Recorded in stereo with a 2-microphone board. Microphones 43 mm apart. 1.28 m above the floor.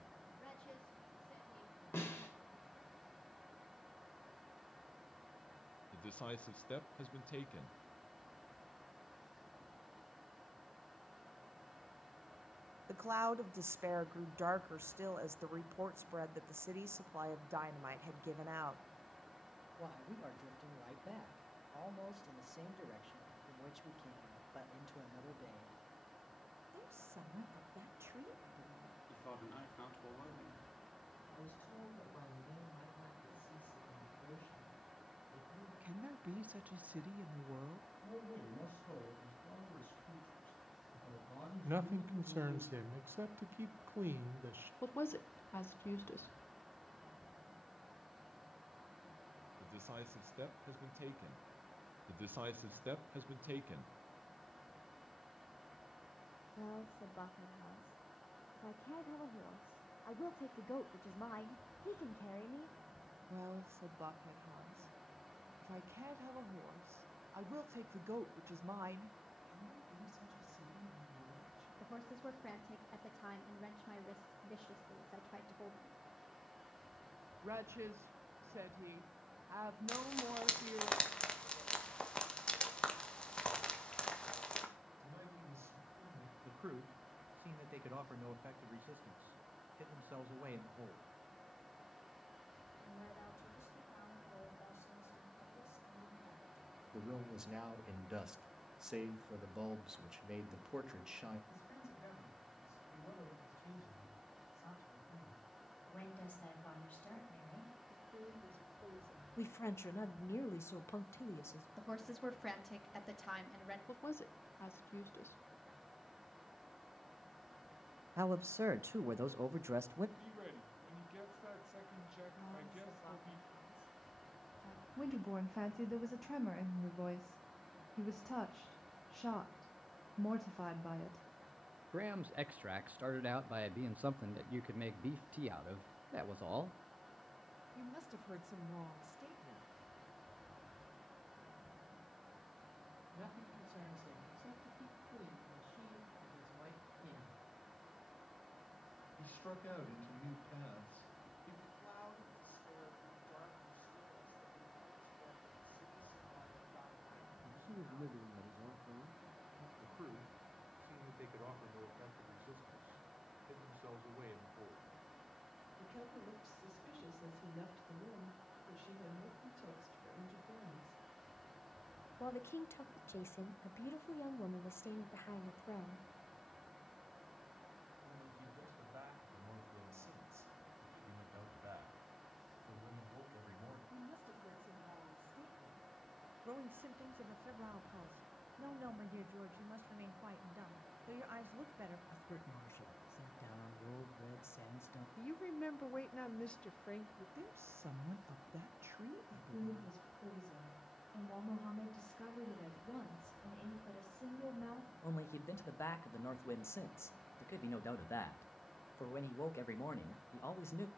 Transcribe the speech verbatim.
A decisive step has been taken. The cloud of despair grew darker still as the report spread that the city's supply of dynamite had given out. Why, we are drifting right back, almost in the same direction from which we came, but into another day. There's someone up that tree over there. Vi far den här knappt två över. I was told that while men might not get seasick on the ocean, they could... Can there be such a city in the world? Mulder once told his barbarous creatures that their bodies... Nothing concerns him except to keep clean the... Sh what was it? Asked Eustace. The decisive step has been taken. The decisive step has been taken. Well, said Buckinghouse, if I can't have a horse, I will take the goat which is mine. He can carry me. Well, said Buckinghouse, if I can't have a horse, I will take the goat which is mine. Can there be such a city in the world? The horses were frantic at the time and wrenched my wrists viciously as I tried to hold them. Wretches, said he, have no more fear. The crew, seeing that they could offer no effective resistance, hid themselves away in the hold. They were about to issue the common cold, thou sayest in cutlass and in helmet. The room was now in dusk, save for the bulbs which made the portrait shine. His frantic devotees, bewildered at the change in him, sought to refrain. When does thy father start, Mary? The food was poisoned. We French are not nearly so punctilious as... The horses were frantic at the time and rent... What was it? Asked Eustace. How absurd, too, were those overdressed women. Be ready. When he gets that second check, well, I guess there'll be... Winterbourne fancied there was a tremor in her voice. He was touched, shocked, mortified by it. Graham's extract started out by being something that you could make beef tea out of. That was all. You must have heard some wrong statement. Nothing concerns him except to keep clean the sheath of his white king. He struck out into new paths. The cloud of despair grew darker still as the report spread that the city's supply of dynamite had given out. Did you see his liver letters on frame? The crew, seeing that they could offer no effective resistance, hid themselves away in the hold. The Kelpie looked suspicious as he left the room, but she had no pretext for interference. While the king talked with Jason, a beautiful young woman was standing behind the throne. Only if you'd visit the back of the Northwind since, there could be no doubt of that. For when he woke every morning... You must have heard some wrong statement. Growing symptoms of a febrile pulse. No, no, my dear George, you must remain quiet and dumb. Though your eyes look better... Cuthbert Marshall sat down on the old red sandstone. Do you remember waiting on Mister Frank? There's someone up that tree over there. The food was poisoned. And while Mohammed discovered it at once, and ate but a single mouthful... Only he'd been to the back of the Northwind since. There could be no doubt of that. For when he woke every morning, he always knew...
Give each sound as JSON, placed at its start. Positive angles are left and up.
{"t": 0.4, "sound": "a woman speaking", "side_deg": 20, "distance_m": 3.5}
{"t": 1.9, "sound": "a snare drum", "side_deg": 60, "distance_m": 3.5}
{"t": 5.9, "sound": "a man speaking", "side_deg": 30, "distance_m": 0.8}
{"t": 12.9, "sound": "a woman speaking", "side_deg": -70, "distance_m": 0.8}
{"t": 19.8, "sound": "a man speaking", "side_deg": -5, "distance_m": 1.5}
{"t": 26.7, "sound": "a woman speaking", "side_deg": -75, "distance_m": 1.4}
{"t": 29.1, "sound": "a man speaking", "side_deg": 45, "distance_m": 3.0}
{"t": 31.3, "sound": "a woman speaking", "side_deg": 40, "distance_m": 10.0}
{"t": 35.8, "sound": "a woman speaking", "side_deg": -35, "distance_m": 0.6}
{"t": 38.0, "sound": "a man speaking", "side_deg": 40, "distance_m": 9.5}
{"t": 41.6, "sound": "a man speaking", "side_deg": -60, "distance_m": 1.1}
{"t": 44.8, "sound": "a woman speaking", "side_deg": 60, "distance_m": 1.0}
{"t": 49.6, "sound": "a man speaking", "side_deg": -65, "distance_m": 1.1}
{"t": 52.1, "sound": "a man speaking", "side_deg": -45, "distance_m": 1.1}
{"t": 56.6, "sound": "a woman speaking", "side_deg": 55, "distance_m": 0.8}
{"t": 63.3, "sound": "a woman speaking", "side_deg": -75, "distance_m": 1.0}
{"t": 69.4, "sound": "a woman speaking", "side_deg": -15, "distance_m": 5.5}
{"t": 71.8, "sound": "a woman speaking", "side_deg": 10, "distance_m": 1.2}
{"t": 77.4, "sound": "a woman speaking", "side_deg": -85, "distance_m": 1.1}
{"t": 79.9, "sound": "frying", "side_deg": 20, "distance_m": 1.8}
{"t": 85.0, "sound": "a man speaking", "side_deg": -75, "distance_m": 4.5}
{"t": 86.4, "sound": "a man speaking", "side_deg": -40, "distance_m": 1.5}
{"t": 92.8, "sound": "a woman speaking", "side_deg": 75, "distance_m": 4.0}
{"t": 96.9, "sound": "a man speaking", "side_deg": -15, "distance_m": 1.6}
{"t": 101.5, "sound": "a man speaking", "side_deg": 90, "distance_m": 7.5}
{"t": 105.8, "sound": "a woman speaking", "side_deg": 50, "distance_m": 6.5}
{"t": 107.9, "sound": "a woman speaking", "side_deg": -70, "distance_m": 3.0}
{"t": 109.4, "sound": "a woman speaking", "side_deg": 80, "distance_m": 1.4}
{"t": 111.8, "sound": "a woman speaking", "side_deg": 5, "distance_m": 2.0}
{"t": 113.9, "sound": "a woman speaking", "side_deg": 65, "distance_m": 0.8}
{"t": 118.2, "sound": "a man speaking", "side_deg": -80, "distance_m": 0.9}
{"t": 120.2, "sound": "a man speaking", "side_deg": -15, "distance_m": 2.0}
{"t": 122.4, "sound": "a woman speaking", "side_deg": 60, "distance_m": 2.0}
{"t": 125.0, "sound": "a woman speaking", "side_deg": 5, "distance_m": 1.0}
{"t": 131.9, "sound": "a man speaking", "side_deg": -35, "distance_m": 0.5}
{"t": 137.8, "sound": "a woman speaking", "side_deg": -5, "distance_m": 1.7}
{"t": 143.1, "sound": "a man speaking", "side_deg": -10, "distance_m": 3.5}
{"t": 149.2, "sound": "a man speaking", "side_deg": 35, "distance_m": 3.0}
{"t": 151.6, "sound": "a woman speaking", "side_deg": 35, "distance_m": 3.5}
{"t": 157.4, "sound": "a man speaking", "side_deg": -55, "distance_m": 1.0}
{"t": 159.8, "sound": "a man speaking", "side_deg": -40, "distance_m": 1.8}
{"t": 165.8, "sound": "a woman speaking", "side_deg": 5, "distance_m": 4.5}
{"t": 172.2, "sound": "a woman speaking", "side_deg": 75, "distance_m": 1.0}
{"t": 178.0, "sound": "a man speaking", "side_deg": -85, "distance_m": 3.5}
{"t": 183.9, "sound": "a woman speaking", "side_deg": -45, "distance_m": 3.5}
{"t": 186.4, "sound": "a woman speaking", "side_deg": -55, "distance_m": 1.0}
{"t": 192.1, "sound": "a man speaking", "side_deg": 70, "distance_m": 1.2}
{"t": 195.2, "sound": "a woman speaking", "side_deg": 25, "distance_m": 0.7}
{"t": 197.3, "sound": "a woman speaking", "side_deg": -70, "distance_m": 0.8}
{"t": 199.3, "sound": "a woman speaking", "side_deg": 15, "distance_m": 3.0}
{"t": 205.0, "sound": "a man speaking", "side_deg": 75, "distance_m": 1.2}